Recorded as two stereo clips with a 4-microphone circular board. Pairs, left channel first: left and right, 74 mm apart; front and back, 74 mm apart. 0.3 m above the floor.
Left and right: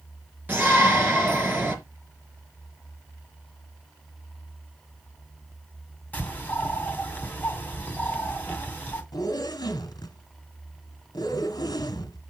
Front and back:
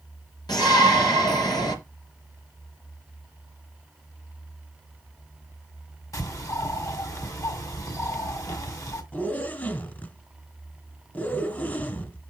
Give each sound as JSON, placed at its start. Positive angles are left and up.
{"t": 0.5, "sound": "a shout", "azimuth_deg": -25, "distance_m": 4.0}
{"t": 6.1, "sound": "a bird", "azimuth_deg": 30, "distance_m": 2.0}
{"t": 9.1, "sound": "a zipper", "azimuth_deg": 65, "distance_m": 1.3}